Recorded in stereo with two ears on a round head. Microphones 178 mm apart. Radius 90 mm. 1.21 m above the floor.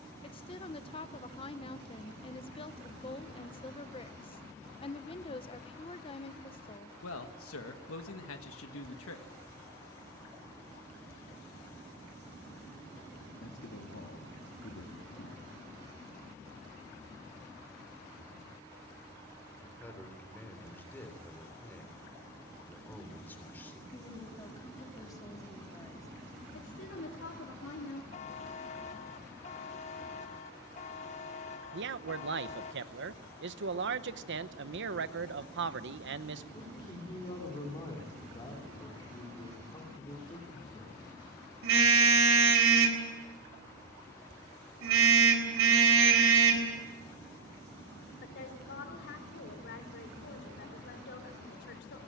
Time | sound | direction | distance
0.2 | a woman speaking | 25° left (ahead or behind) | 0.8 m
7.0 | a man speaking | 80° left | 1.5 m
13.4 | a man speaking | 65° left (ahead or behind) | 1.8 m
19.5 | a man speaking | 10° left (ahead or behind) | 3 m
23.9 | a woman speaking | 20° left (ahead or behind) | 3 m
26.5 | a woman speaking | 75° left (ahead or behind) | 2 m
28.1 | a buzzer | 35° left (ahead or behind) | 1.0 m
31.7 | a man speaking | 65° right (ahead or behind) | 1.0 m
36.5 | a man speaking | 25° left (ahead or behind) | 4 m
41.6 | a car horn | 70° right (ahead or behind) | 3.5 m
48.2 | a woman speaking | 65° left (ahead or behind) | 3.5 m